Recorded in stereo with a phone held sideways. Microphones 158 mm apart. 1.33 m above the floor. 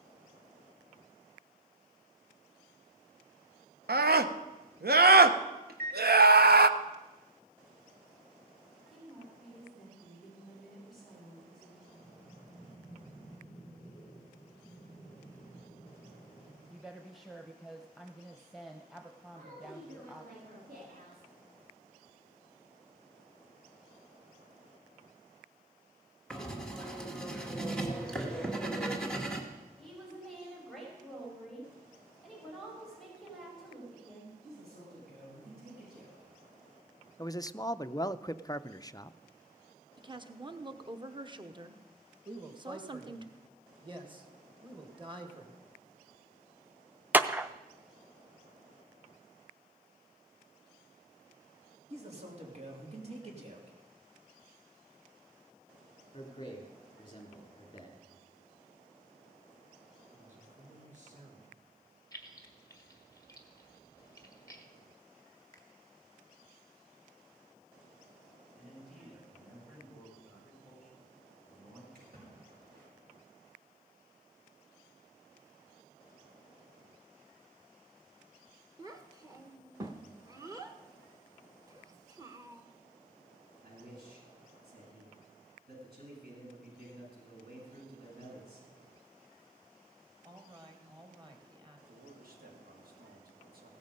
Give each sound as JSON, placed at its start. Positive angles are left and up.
{"t": 3.9, "sound": "a scream", "side_deg": -90, "distance_m": 0.9}
{"t": 5.7, "sound": "a microwave", "side_deg": -75, "distance_m": 1.7}
{"t": 8.9, "sound": "a woman speaking", "side_deg": 0, "distance_m": 9.5}
{"t": 11.8, "sound": "breathing", "side_deg": 20, "distance_m": 2.5}
{"t": 16.7, "sound": "a woman speaking", "side_deg": 0, "distance_m": 0.9}
{"t": 19.3, "sound": "a woman speaking", "side_deg": -75, "distance_m": 10.0}
{"t": 26.3, "sound": "writing", "side_deg": 5, "distance_m": 2.0}
{"t": 29.8, "sound": "a woman speaking", "side_deg": 0, "distance_m": 6.0}
{"t": 34.4, "sound": "a man speaking", "side_deg": -75, "distance_m": 8.0}
{"t": 37.2, "sound": "a man speaking", "side_deg": 25, "distance_m": 0.5}
{"t": 40.0, "sound": "a woman speaking", "side_deg": -30, "distance_m": 1.0}
{"t": 42.2, "sound": "a man speaking", "side_deg": -30, "distance_m": 2.0}
{"t": 47.1, "sound": "a clap", "side_deg": -10, "distance_m": 0.5}
{"t": 51.9, "sound": "a man speaking", "side_deg": -45, "distance_m": 3.5}
{"t": 56.1, "sound": "a man speaking", "side_deg": 30, "distance_m": 3.5}
{"t": 60.1, "sound": "a man speaking", "side_deg": -50, "distance_m": 4.5}
{"t": 62.1, "sound": "keys jangling", "side_deg": 25, "distance_m": 1.7}
{"t": 65.5, "sound": "a finger snap", "side_deg": 20, "distance_m": 2.0}
{"t": 68.5, "sound": "a man speaking", "side_deg": -5, "distance_m": 7.5}
{"t": 72.0, "sound": "a splash", "side_deg": -80, "distance_m": 6.5}
{"t": 78.8, "sound": "a child speaking", "side_deg": -20, "distance_m": 0.9}
{"t": 83.6, "sound": "a man speaking", "side_deg": -90, "distance_m": 9.5}
{"t": 90.2, "sound": "a woman speaking", "side_deg": -30, "distance_m": 2.0}
{"t": 91.9, "sound": "a man speaking", "side_deg": -70, "distance_m": 3.0}